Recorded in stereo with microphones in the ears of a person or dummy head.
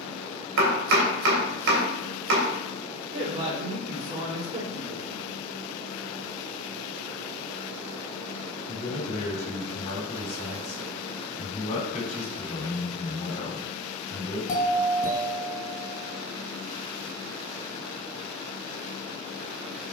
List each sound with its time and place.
0.6 s chopping: 65° right (ahead or behind), 2 m
3.1 s a man speaking: 40° right (ahead or behind), 2 m
8.7 s a man speaking: 45° left (ahead or behind), 3.5 m
14.5 s a doorbell: 40° left (ahead or behind), 3 m